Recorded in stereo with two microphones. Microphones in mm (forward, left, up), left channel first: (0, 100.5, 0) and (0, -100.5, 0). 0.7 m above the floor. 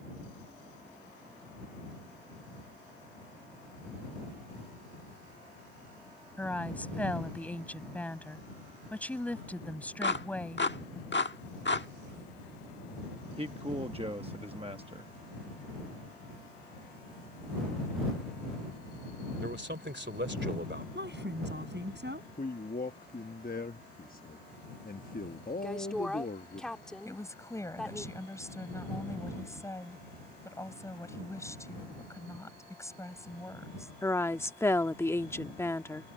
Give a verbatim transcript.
Her eyes fell at the ancient banter, but she lifted them straightway. "Keep cool, Joe," said his master. There was something celestial about it. My friends all think so. We walked in there, he said, and filled all Geistora, the doors. Captain. It was clear that, that she understood not only what he said, but also what he wished to, but could not express in words. Her eyes fell at the ancient banter,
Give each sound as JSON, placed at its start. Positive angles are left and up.
{"t": 6.4, "sound": "a woman speaking", "side_deg": 5}
{"t": 10.0, "sound": "a clap", "side_deg": 65}
{"t": 13.4, "sound": "a man speaking", "side_deg": -30}
{"t": 19.4, "sound": "a man speaking", "side_deg": -60}
{"t": 20.9, "sound": "a woman speaking", "side_deg": -60}
{"t": 22.4, "sound": "a man speaking", "side_deg": 45}
{"t": 25.6, "sound": "a woman speaking", "side_deg": 5}
{"t": 27.1, "sound": "a woman speaking", "side_deg": 15}
{"t": 34.0, "sound": "a woman speaking", "side_deg": 15}